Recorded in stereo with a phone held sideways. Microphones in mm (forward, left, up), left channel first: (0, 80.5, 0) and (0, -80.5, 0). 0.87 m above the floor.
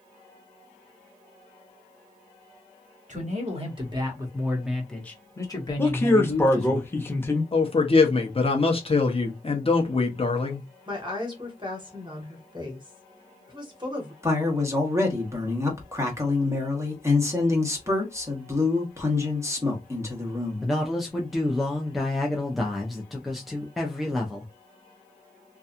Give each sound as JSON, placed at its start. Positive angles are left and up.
{"t": 3.1, "sound": "a man speaking", "side_deg": -45, "distance_m": 1.2}
{"t": 5.8, "sound": "a man speaking", "side_deg": 15, "distance_m": 0.7}
{"t": 7.5, "sound": "a man speaking", "side_deg": 35, "distance_m": 0.8}
{"t": 10.9, "sound": "a woman speaking", "side_deg": -30, "distance_m": 1.0}
{"t": 14.2, "sound": "a man speaking", "side_deg": -15, "distance_m": 1.1}
{"t": 20.6, "sound": "a man speaking", "side_deg": 0, "distance_m": 0.5}